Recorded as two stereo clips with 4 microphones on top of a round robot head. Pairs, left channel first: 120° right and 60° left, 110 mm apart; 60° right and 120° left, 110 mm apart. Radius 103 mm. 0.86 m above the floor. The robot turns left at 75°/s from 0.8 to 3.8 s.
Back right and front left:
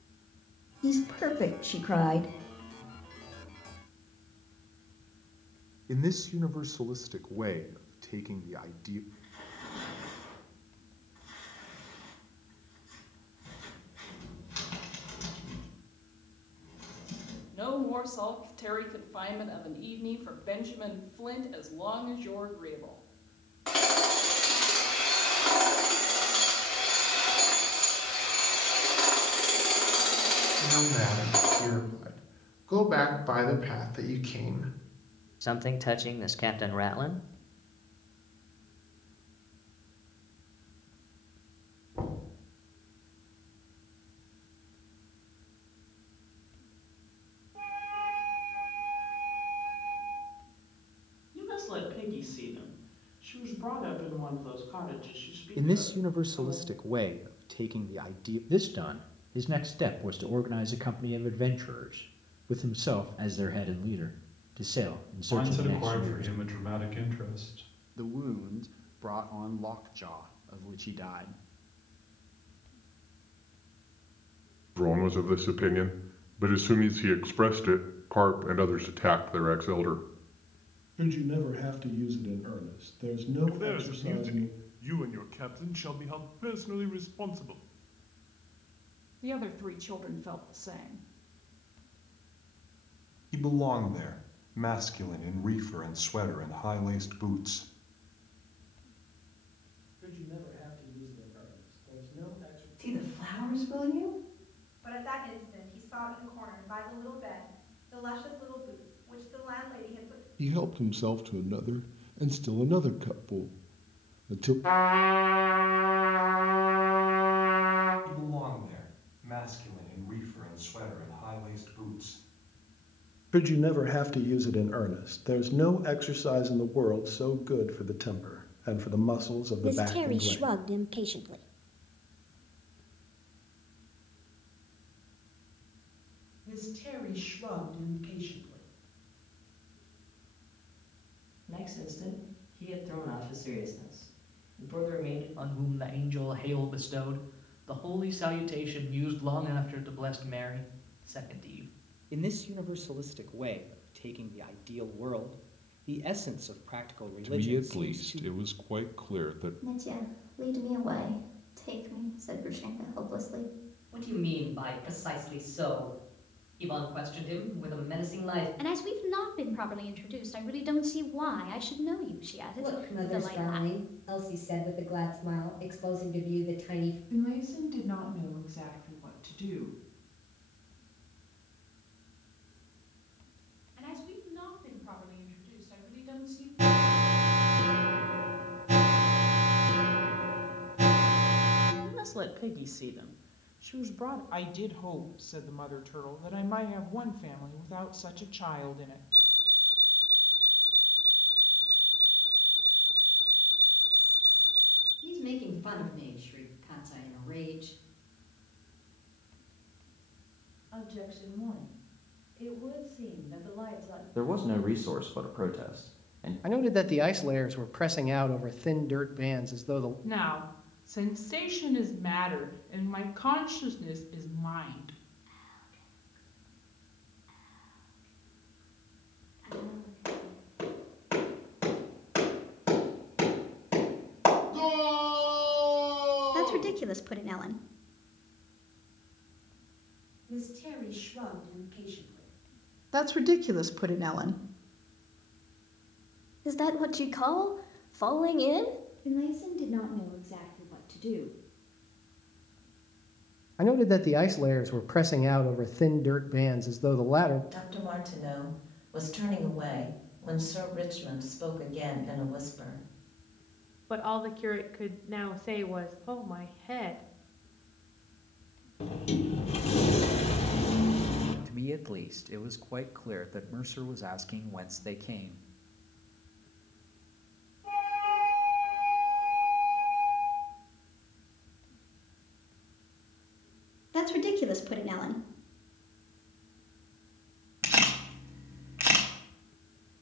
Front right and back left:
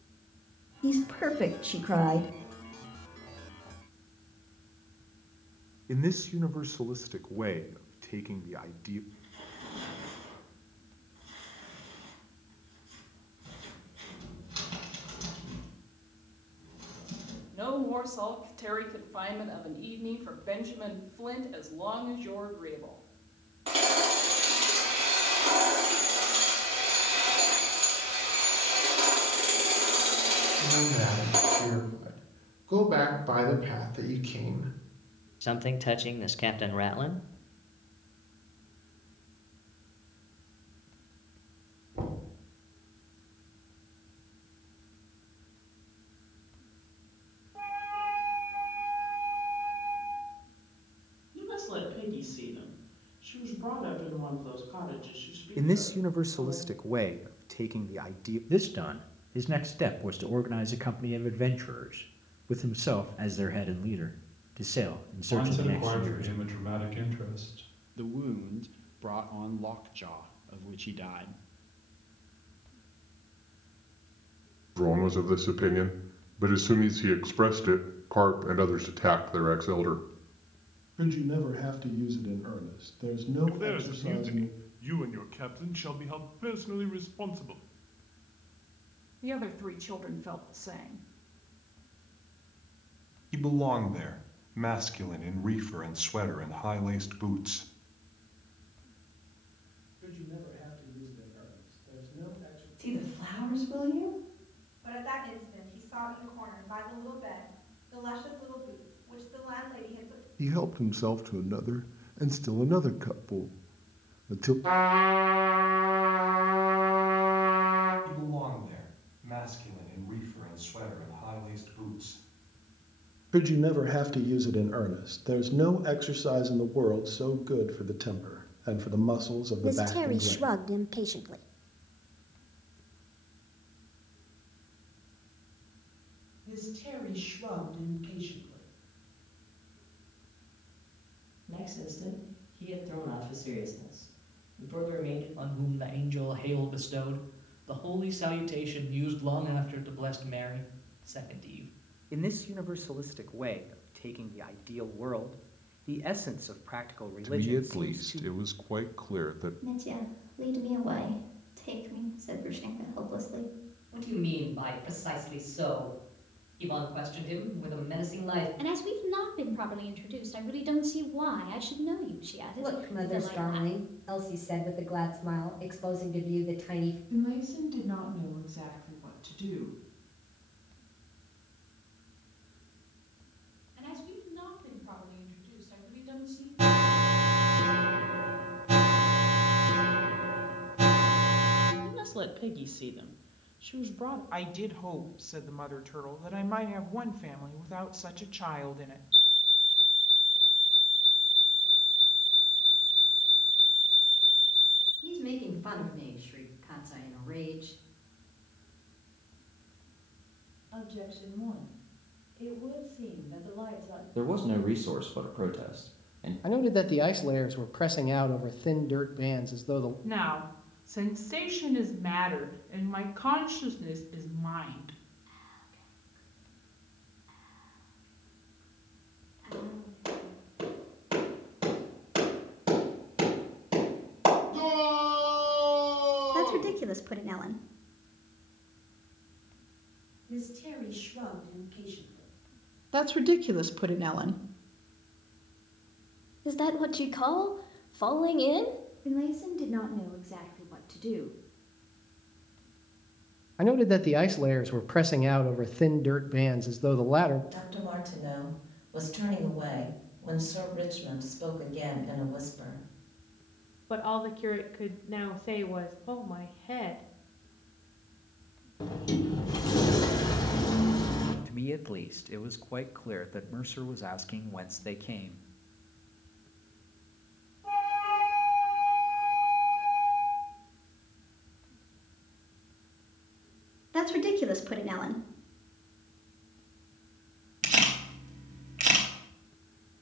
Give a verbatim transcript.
"He's perfect," she cried. In this universalistic way of taking the ideal No more solitary confinement of an evening for Benjamin Flint as long as you're agreeable. Now, madam, dear blood, go back by the path that you came. Something touching this Captain Ratlin? You must let Peggy see them. She was brought up in one of those cottages you speak of. In this universalistic way of taking the ideal... This done, his next step was to organize a company of adventurers, with himself as their head and leader, to sail in search of the next years. Him a dramatic interest. The wound brought on lockjaw, of which he died. Ron was of this opinion, but as soon as he expressed it, Carp and others attacked their ex-elder. And you never have to use it in earnest. There's no if there is a mutiny, you and your captain shall be held personally responsible. The other three children felt the same. He belonged there, masculine in reefer and sweater and high-laced boots. But you never have to use it in earnest. There's no extra... See the flowers, will you? But at that instant he saw in a corner by the little bed the luscious little booth which the landlady had put... He helped himself to another and still another cupful, until... He belonged there, masculine in reefer and sweater and high-laced boots. But you never have to use it in earnest. There's no exercise in the world so good for the temper and for the muscles of the back and leg. Miss Terry shrugged impatiently. Miss Terry shrugged impatiently. Next instant, he had thrown off his seriousness. And for the maid on whom the angel hail bestowed, the holy salutation used long after to blessed Mary, second Eve. In this universalistic way of taking the ideal world, the essence of practical religion... To me at least, to... it was quite clear that... Mitya, lead me away. Take me, said Grushenka helplessly. What do you mean by precisely so? Ivan questioned him with a menacing light. And as we've not been properly introduced, I really don't see why I should know you, she added. Look, Mother's darling, Elsie said with a glad smile, exposing to view the tiny... Mason did not know exactly what to do. And as we've not been properly introduced, I really don't see... You must let Peggy see them. She was brought... I did hope, said the mother turtle, that I might have one family without such a child in it. He's making fun of me, shrieked Katsa in a rage. Objection one. It would seem that the lights on... There was no resource but a protest. And I noted that the ice layers were pressing out over thin dirt bands as though the... Now, sensation is matter, and my consciousness is mind. That's ridiculous, put in Ellen. Miss Terry shrugged impatiently. That's ridiculous, put in Ellen. Is that what you call falling in? Finlayson did not know exactly what to do. I noted that the ice layers were pressing out over thin dirt bands as though the latter... Doctor Martineau was turning away when Sir Richmond spoke again in a whisper. But all the curate could now say was, "Oh, my head." To me at least, it was quite clear that Mercer was asking whence they came. That's ridiculous, put in Ellen.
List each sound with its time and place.
0.8 s a woman speaking: 110° right, 0.9 m; by 2.3 s 140° left, 0.9 m
5.9 s a man speaking: 75° left, 0.6 m
9.1 s tearing paper: 155° left, 5.5 m
13.4 s a cupboard door: 170° left, 5 m
17.5 s a woman speaking: straight behind, 1.9 m
23.7 s hammering: 150° left, 2.5 m
30.6 s a man speaking: 150° left, 2.5 m
35.4 s a man speaking: 60° right, 0.7 m
42.0 s knocking: 125° left, 2.5 m
47.5 s a flute: 50° left, 1.0 m
51.3 s a woman speaking: 155° left, 5.5 m
55.6 s a man speaking: 75° left, 0.6 m
58.5 s a man speaking: 75° left, 0.6 m
65.3 s a man speaking: 140° left, 3 m
68.0 s a man speaking: 115° left, 0.7 m
74.8 s a man speaking: 120° left, 0.7 m
81.0 s a man speaking: 75° left, 1.4 m
83.5 s a man speaking: 80° left, 1.0 m
89.2 s a woman speaking: 80° left, 0.9 m
93.3 s a man speaking: 160° right, 1.1 m
100.0 s a man speaking: 135° left, 4.5 m
102.8 s a woman speaking: 155° left, 4 m
104.8 s a woman speaking: 155° left, 5.5 m
110.4 s a man speaking: 60° left, 0.6 m
114.6 s a trumpet: 165° left, 2 m
118.0 s a man speaking: 165° left, 5 m
123.3 s a man speaking: 175° left, 0.9 m
129.6 s a woman speaking: 70° left, 0.5 m
136.4 s a woman speaking: 155° left, 6 m
141.5 s a man speaking: 155° left, 5.5 m
145.4 s a man speaking: 135° left, 1.7 m
152.1 s a man speaking: 50° left, 0.8 m
157.2 s a man speaking: 70° left, 0.6 m
159.6 s a woman speaking: 120° left, 2.5 m
163.9 s a man speaking: 135° left, 4.5 m
168.6 s a woman speaking: 155° left, 1.5 m
172.6 s a woman speaking: 145° right, 3 m
177.1 s a woman speaking: 165° left, 4.5 m
183.8 s a woman speaking: 140° left, 5 m
186.6 s an alarm: 85° left, 0.6 m
191.8 s a woman speaking: 110° left, 1.0 m
194.3 s a woman speaking: 155° right, 1.1 m
199.1 s a fire alarm: 115° left, 2 m
205.0 s a woman speaking: 165° right, 3.5 m
210.7 s a woman speaking: 155° left, 5.5 m
214.2 s a man speaking: 130° left, 0.8 m
216.4 s a man speaking: 25° right, 0.7 m
220.0 s a woman speaking: 175° right, 1.7 m
225.3 s whispering: straight behind, 4 m
229.5 s a clap: 165° left, 5.5 m
234.5 s a shout: 115° left, 3.5 m
236.3 s a woman speaking: 160° left, 0.7 m
240.3 s a woman speaking: 130° left, 5 m
242.9 s a woman speaking: 105° left, 0.7 m
246.4 s a woman speaking: 75° right, 0.9 m
249.1 s a woman speaking: 150° right, 1.1 m
253.6 s a man speaking: 135° right, 0.6 m
257.5 s a woman speaking: 145° left, 5 m
263.9 s a woman speaking: 35° right, 0.8 m
268.8 s a sliding door: 110° right, 1.0 m
271.4 s a man speaking: 5° left, 0.7 m
277.6 s a flute: 145° right, 3 m
283.9 s a woman speaking: 160° right, 1.7 m
287.6 s a camera shutter: 130° left, 1.5 m